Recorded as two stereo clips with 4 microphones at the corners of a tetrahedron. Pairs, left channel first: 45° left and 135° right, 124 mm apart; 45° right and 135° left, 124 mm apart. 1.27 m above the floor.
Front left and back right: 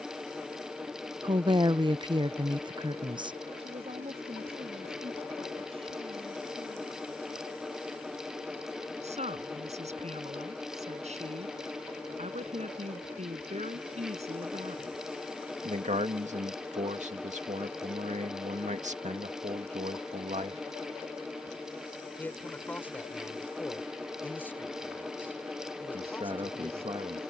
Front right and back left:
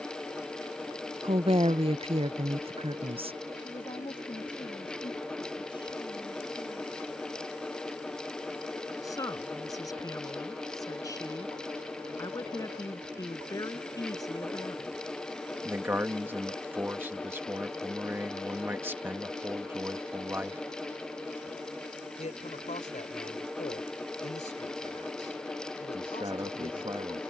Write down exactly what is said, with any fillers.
Colbert reappeared beneath the curtains. So, Missus Pamela, said she, I would have you be very easy about it. In the gardens and forests of this wonderful moraine, one might spend a whole joyful life. He had come across that man before, in the street. The shadow was silent.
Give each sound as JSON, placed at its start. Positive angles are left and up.
{"t": 1.2, "sound": "a woman speaking", "azimuth_deg": 175}
{"t": 3.6, "sound": "a woman speaking", "azimuth_deg": -95}
{"t": 9.0, "sound": "a woman speaking", "azimuth_deg": -110}
{"t": 15.6, "sound": "a man speaking", "azimuth_deg": -155}
{"t": 22.2, "sound": "a man speaking", "azimuth_deg": -30}
{"t": 25.9, "sound": "a man speaking", "azimuth_deg": -175}